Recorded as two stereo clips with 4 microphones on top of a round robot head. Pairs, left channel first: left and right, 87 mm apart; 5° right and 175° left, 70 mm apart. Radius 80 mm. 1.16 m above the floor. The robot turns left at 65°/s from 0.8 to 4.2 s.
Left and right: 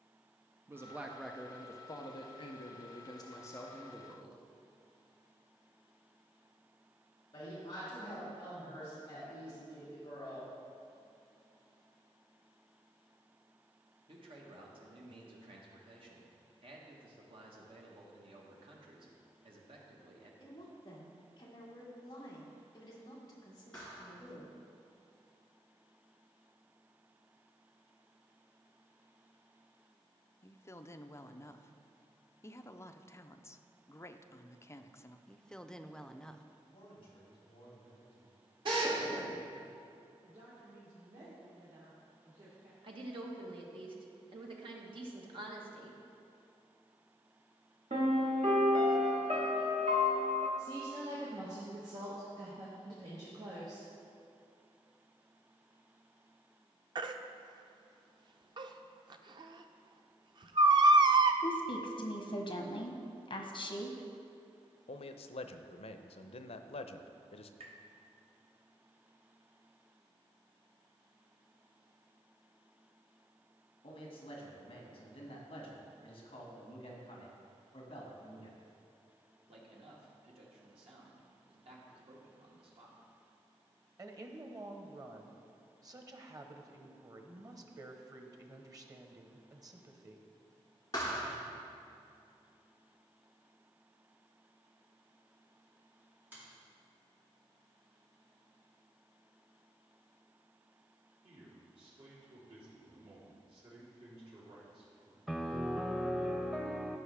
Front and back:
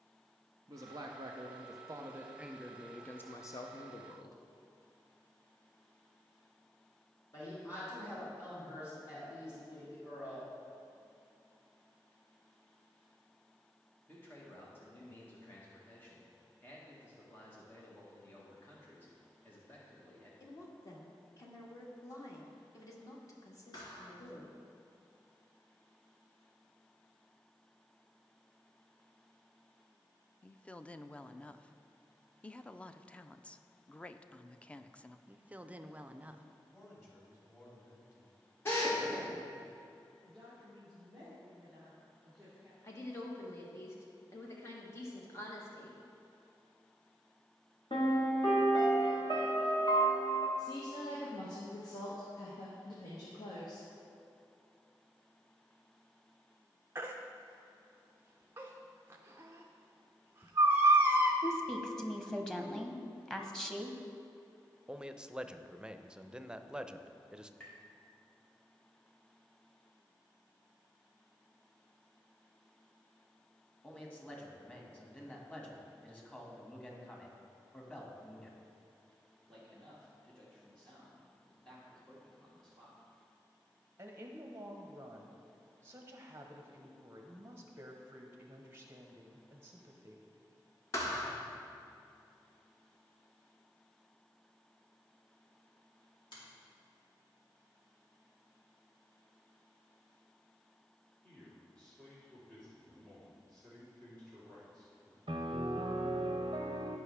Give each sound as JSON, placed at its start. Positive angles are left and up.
{"t": 0.7, "sound": "a man speaking", "azimuth_deg": -150, "distance_m": 0.6}
{"t": 7.3, "sound": "a woman speaking", "azimuth_deg": 40, "distance_m": 3.0}
{"t": 14.1, "sound": "a man speaking", "azimuth_deg": -70, "distance_m": 1.5}
{"t": 20.4, "sound": "a woman speaking", "azimuth_deg": 35, "distance_m": 1.8}
{"t": 23.7, "sound": "a thud", "azimuth_deg": 10, "distance_m": 1.7}
{"t": 30.4, "sound": "a woman speaking", "azimuth_deg": 55, "distance_m": 0.5}
{"t": 35.3, "sound": "a woman speaking", "azimuth_deg": 160, "distance_m": 0.5}
{"t": 36.6, "sound": "a man speaking", "azimuth_deg": 50, "distance_m": 3.5}
{"t": 38.6, "sound": "a drill", "azimuth_deg": -65, "distance_m": 1.9}
{"t": 40.2, "sound": "a woman speaking", "azimuth_deg": -95, "distance_m": 2.5}
{"t": 42.8, "sound": "a woman speaking", "azimuth_deg": -60, "distance_m": 1.3}
{"t": 47.9, "sound": "a piano", "azimuth_deg": -60, "distance_m": 1.0}
{"t": 50.6, "sound": "a woman speaking", "azimuth_deg": -40, "distance_m": 1.3}
{"t": 57.0, "sound": "a baby crying", "azimuth_deg": -125, "distance_m": 0.6}
{"t": 61.4, "sound": "a woman speaking", "azimuth_deg": 75, "distance_m": 1.3}
{"t": 64.9, "sound": "a man speaking", "azimuth_deg": 95, "distance_m": 0.5}
{"t": 67.6, "sound": "tapping", "azimuth_deg": -85, "distance_m": 1.1}
{"t": 73.8, "sound": "a man speaking", "azimuth_deg": 65, "distance_m": 2.0}
{"t": 79.5, "sound": "a man speaking", "azimuth_deg": -90, "distance_m": 2.0}
{"t": 84.0, "sound": "a woman speaking", "azimuth_deg": -130, "distance_m": 1.1}
{"t": 90.9, "sound": "a thud", "azimuth_deg": 30, "distance_m": 1.0}
{"t": 96.3, "sound": "a finger snap", "azimuth_deg": -20, "distance_m": 2.5}
{"t": 101.2, "sound": "a man speaking", "azimuth_deg": -85, "distance_m": 3.0}
{"t": 105.3, "sound": "a piano", "azimuth_deg": -175, "distance_m": 0.5}